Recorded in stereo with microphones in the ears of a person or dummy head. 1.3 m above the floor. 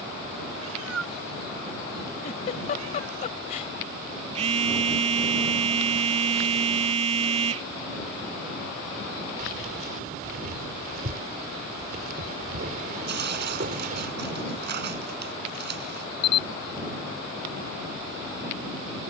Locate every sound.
0.6 s a cat meowing: 85° right
2.2 s a giggle: 30° left (ahead or behind)
4.3 s a phone buzzing: 35° right (ahead or behind)
9.4 s keys jangling: 45° right (ahead or behind)
13.1 s tearing paper: 55° right (ahead or behind)
16.2 s a camera shutter: 30° left (ahead or behind)